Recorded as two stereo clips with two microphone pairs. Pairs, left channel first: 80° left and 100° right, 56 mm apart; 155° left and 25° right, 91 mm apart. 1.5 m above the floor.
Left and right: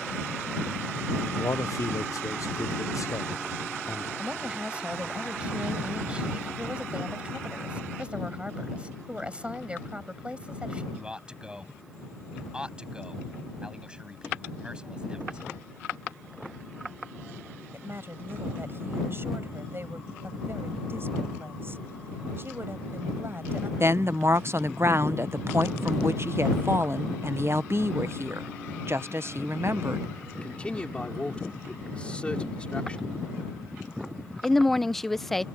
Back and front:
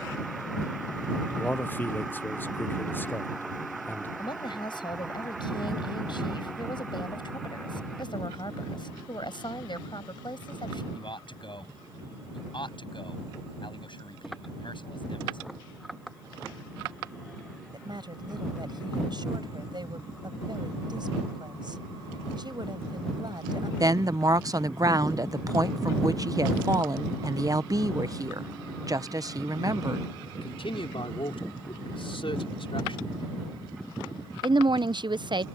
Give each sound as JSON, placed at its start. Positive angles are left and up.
{"t": 1.4, "sound": "a man speaking", "azimuth_deg": 90}
{"t": 4.2, "sound": "a woman speaking", "azimuth_deg": -175}
{"t": 10.9, "sound": "a man speaking", "azimuth_deg": -175}
{"t": 17.7, "sound": "a woman speaking", "azimuth_deg": -60}
{"t": 23.8, "sound": "a woman speaking", "azimuth_deg": -70}
{"t": 30.4, "sound": "a man speaking", "azimuth_deg": 145}
{"t": 34.4, "sound": "a woman speaking", "azimuth_deg": -10}